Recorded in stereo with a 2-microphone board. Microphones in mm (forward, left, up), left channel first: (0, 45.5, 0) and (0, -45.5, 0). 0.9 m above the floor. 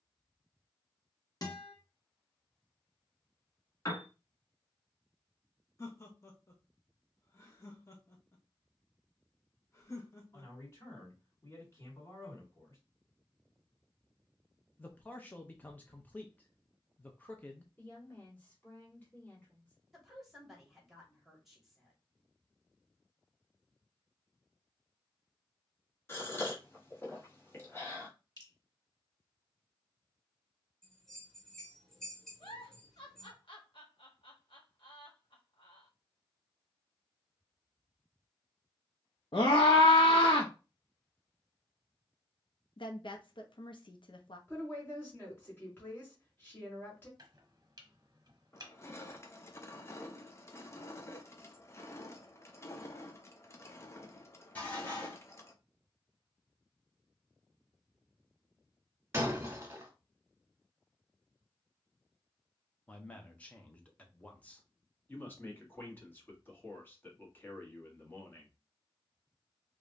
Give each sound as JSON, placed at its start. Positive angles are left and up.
{"t": 1.4, "sound": "a guitar", "side_deg": 45, "distance_m": 1.1}
{"t": 3.9, "sound": "a piano", "side_deg": 35, "distance_m": 1.4}
{"t": 5.8, "sound": "laughter", "side_deg": 30, "distance_m": 0.9}
{"t": 10.3, "sound": "a man speaking", "side_deg": 40, "distance_m": 2.0}
{"t": 14.8, "sound": "a man speaking", "side_deg": 20, "distance_m": 0.6}
{"t": 17.8, "sound": "a woman speaking", "side_deg": 20, "distance_m": 2.5}
{"t": 19.9, "sound": "a woman speaking", "side_deg": -5, "distance_m": 1.9}
{"t": 26.1, "sound": "a gasp", "side_deg": 25, "distance_m": 1.5}
{"t": 28.4, "sound": "dripping", "side_deg": 45, "distance_m": 1.8}
{"t": 30.8, "sound": "a bell", "side_deg": 5, "distance_m": 2.5}
{"t": 32.4, "sound": "a giggle", "side_deg": 65, "distance_m": 1.2}
{"t": 39.3, "sound": "a scream", "side_deg": 60, "distance_m": 0.8}
{"t": 42.8, "sound": "a woman speaking", "side_deg": 65, "distance_m": 0.9}
{"t": 44.5, "sound": "a woman speaking", "side_deg": 25, "distance_m": 2.5}
{"t": 47.2, "sound": "chopping", "side_deg": -45, "distance_m": 0.9}
{"t": 48.5, "sound": "crushing", "side_deg": 30, "distance_m": 0.7}
{"t": 54.5, "sound": "dishes clattering", "side_deg": 20, "distance_m": 2.0}
{"t": 59.1, "sound": "breaking glass", "side_deg": -30, "distance_m": 1.5}
{"t": 62.9, "sound": "a man speaking", "side_deg": 15, "distance_m": 0.9}
{"t": 65.1, "sound": "a man speaking", "side_deg": 20, "distance_m": 1.4}